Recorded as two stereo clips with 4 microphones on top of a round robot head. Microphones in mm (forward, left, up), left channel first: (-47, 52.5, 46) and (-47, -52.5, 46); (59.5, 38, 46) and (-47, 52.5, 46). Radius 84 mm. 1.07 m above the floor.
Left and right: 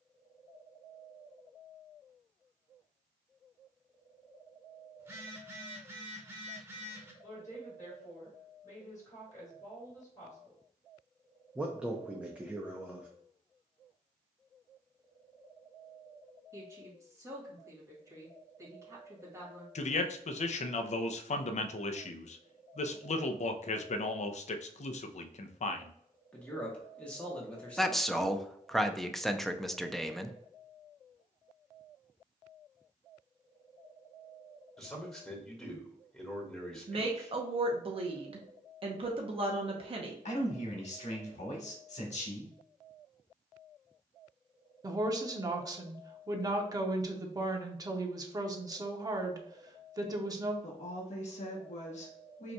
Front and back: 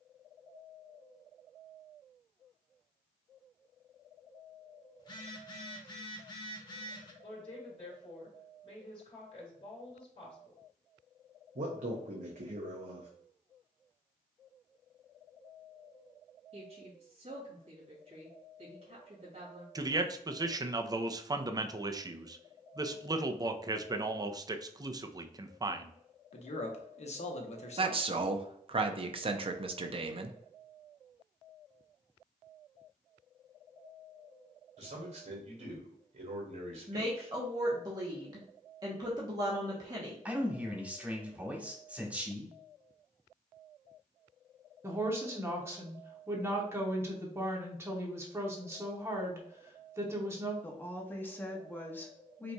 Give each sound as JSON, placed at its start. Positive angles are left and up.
{"t": 5.0, "sound": "a phone buzzing", "azimuth_deg": -30, "distance_m": 1.0}
{"t": 7.2, "sound": "a woman speaking", "azimuth_deg": 25, "distance_m": 2.0}
{"t": 11.6, "sound": "a man speaking", "azimuth_deg": -170, "distance_m": 0.7}
{"t": 16.5, "sound": "a woman speaking", "azimuth_deg": -150, "distance_m": 2.0}
{"t": 19.8, "sound": "a man speaking", "azimuth_deg": 110, "distance_m": 0.5}
{"t": 26.3, "sound": "a man speaking", "azimuth_deg": 10, "distance_m": 1.0}
{"t": 27.8, "sound": "a man speaking", "azimuth_deg": 180, "distance_m": 0.5}
{"t": 34.8, "sound": "a man speaking", "azimuth_deg": 180, "distance_m": 2.0}
{"t": 36.9, "sound": "a woman speaking", "azimuth_deg": -125, "distance_m": 0.8}
{"t": 40.2, "sound": "a man speaking", "azimuth_deg": 95, "distance_m": 1.4}
{"t": 44.8, "sound": "a woman speaking", "azimuth_deg": -130, "distance_m": 0.8}
{"t": 50.6, "sound": "a woman speaking", "azimuth_deg": 65, "distance_m": 1.1}